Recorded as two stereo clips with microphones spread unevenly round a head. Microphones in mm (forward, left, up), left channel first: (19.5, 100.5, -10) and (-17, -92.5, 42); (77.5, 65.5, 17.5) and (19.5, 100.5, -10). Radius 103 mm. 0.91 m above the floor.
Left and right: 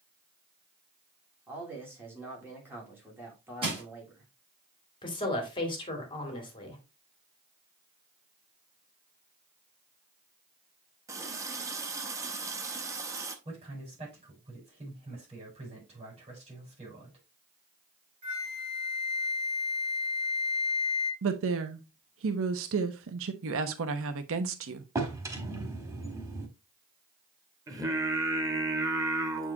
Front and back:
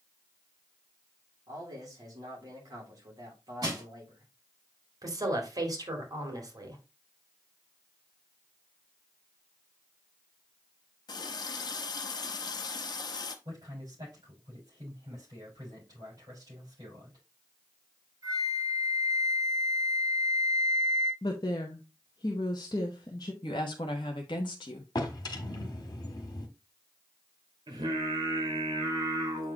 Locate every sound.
1.5 s a man speaking: 175° left, 3 m
3.6 s crushing: 165° right, 4 m
5.0 s a woman speaking: 140° left, 2.5 m
11.1 s a running tap: 25° right, 0.8 m
13.4 s a man speaking: 165° right, 6 m
18.2 s a flute: 160° right, 6 m
21.2 s a woman speaking: 90° right, 0.7 m
23.4 s a woman speaking: 80° right, 1.0 m
24.9 s a drawer: 30° right, 1.4 m
27.7 s singing: 165° right, 1.0 m